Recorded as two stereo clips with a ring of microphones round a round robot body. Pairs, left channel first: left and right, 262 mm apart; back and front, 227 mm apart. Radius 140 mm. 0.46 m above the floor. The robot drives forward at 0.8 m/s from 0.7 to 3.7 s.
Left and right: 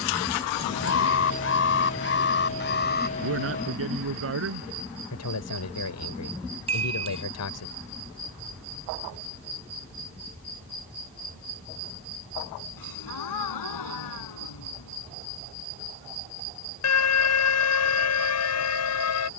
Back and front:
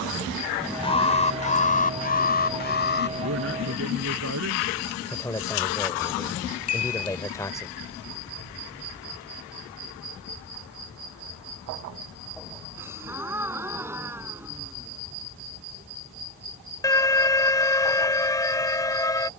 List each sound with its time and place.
0.8 s an alarm: 115° left; by 3.1 s 140° left
3.2 s a man speaking: 45° right
5.1 s a man speaking: 105° left
6.7 s a chime: 160° right
12.8 s a gasp: 80° left
16.8 s an alarm: 105° left